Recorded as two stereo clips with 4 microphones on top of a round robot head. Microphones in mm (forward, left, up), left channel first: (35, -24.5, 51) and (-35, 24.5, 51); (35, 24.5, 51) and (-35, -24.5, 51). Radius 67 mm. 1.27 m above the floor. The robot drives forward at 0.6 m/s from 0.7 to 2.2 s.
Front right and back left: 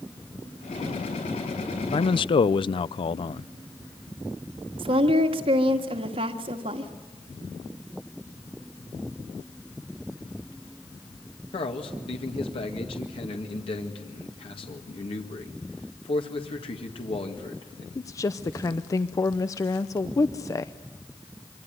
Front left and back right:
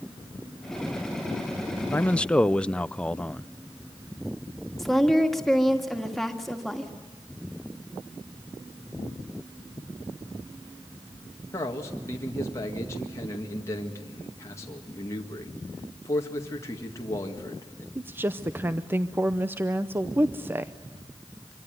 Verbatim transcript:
Simon Stowe was now called on. Slender experience of the facts of life. Charles, leaving his baggage and cannon in Dennington Castle near Newbury, forthwith retreated to Wallingford. It's just the kind of thing poor Mister Ansell would say.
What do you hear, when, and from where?
1.9 s a man speaking: 30° right, 0.6 m; by 3.5 s 45° right, 0.5 m
4.8 s a woman speaking: 120° left, 1.9 m
11.5 s a man speaking: 20° right, 2 m
17.9 s a woman speaking: 80° right, 0.7 m